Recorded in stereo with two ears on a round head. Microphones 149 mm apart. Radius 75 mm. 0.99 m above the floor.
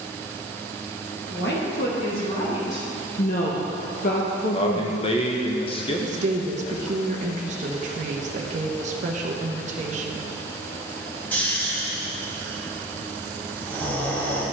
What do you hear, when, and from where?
1.3 s a woman speaking: 65° left (ahead or behind), 1.7 m; by 2.9 s 40° left (ahead or behind), 3 m
3.2 s a woman speaking: 50° left (ahead or behind), 1.0 m
4.5 s a man speaking: 30° left (ahead or behind), 0.9 m
5.9 s a woman speaking: 45° right (ahead or behind), 0.9 m
11.3 s snoring: 15° left (ahead or behind), 2 m